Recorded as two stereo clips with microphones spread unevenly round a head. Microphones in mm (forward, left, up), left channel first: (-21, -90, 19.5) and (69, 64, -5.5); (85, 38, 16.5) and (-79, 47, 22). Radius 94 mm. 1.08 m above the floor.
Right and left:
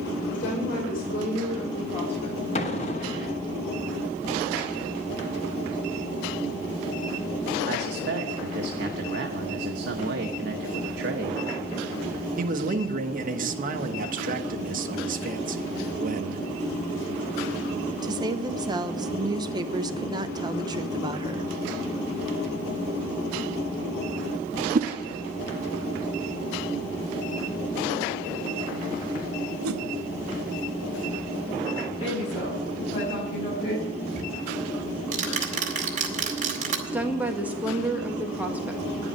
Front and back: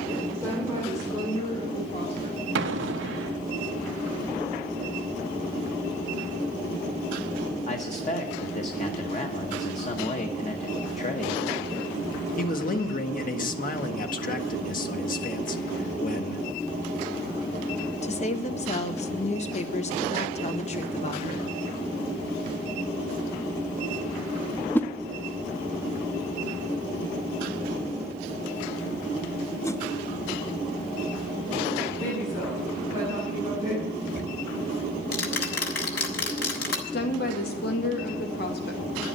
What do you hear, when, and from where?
0.3 s a woman speaking: 85° right, 4 m; by 2.4 s 55° right, 3 m
2.5 s an explosion: straight behind, 0.9 m
7.7 s a man speaking: 40° left, 1.1 m
12.4 s a man speaking: 25° left, 1.3 m
18.0 s a woman speaking: 10° left, 1.0 m
24.8 s a whoosh: 70° left, 0.5 m
29.6 s a whoosh: 70° left, 0.6 m
32.0 s a woman speaking: 60° right, 6.5 m
34.1 s ticking: 15° left, 2 m
36.9 s a woman speaking: 20° right, 1.7 m